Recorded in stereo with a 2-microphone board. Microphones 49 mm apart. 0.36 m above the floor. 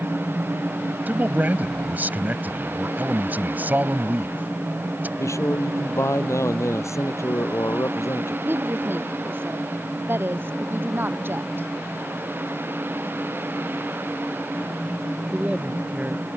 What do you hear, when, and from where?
1.1 s a man speaking: 40° right (ahead or behind)
5.2 s a man speaking: 75° left (ahead or behind)
8.4 s a woman speaking: 45° right (ahead or behind)
15.3 s a man speaking: 25° right (ahead or behind)